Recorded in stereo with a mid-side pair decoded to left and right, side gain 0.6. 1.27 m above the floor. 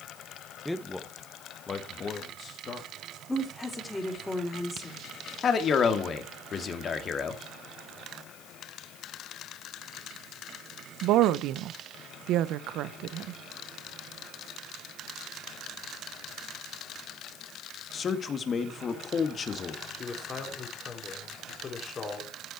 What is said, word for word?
It looked like boiled starch. Ruth hesitated for an answer. Have it your own way, resumed our hero. Borodino, the other corrected him. Search was made for a cold chisel. He was silently trembling. He put his shawl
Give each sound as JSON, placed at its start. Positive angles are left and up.
{"t": 0.7, "sound": "a man speaking", "azimuth_deg": 0, "distance_m": 1.4}
{"t": 3.3, "sound": "a woman speaking", "azimuth_deg": 10, "distance_m": 3.5}
{"t": 5.4, "sound": "a man speaking", "azimuth_deg": 40, "distance_m": 2.5}
{"t": 11.0, "sound": "a woman speaking", "azimuth_deg": -65, "distance_m": 0.9}
{"t": 17.9, "sound": "a man speaking", "azimuth_deg": 35, "distance_m": 2.0}
{"t": 19.9, "sound": "a man speaking", "azimuth_deg": 35, "distance_m": 4.0}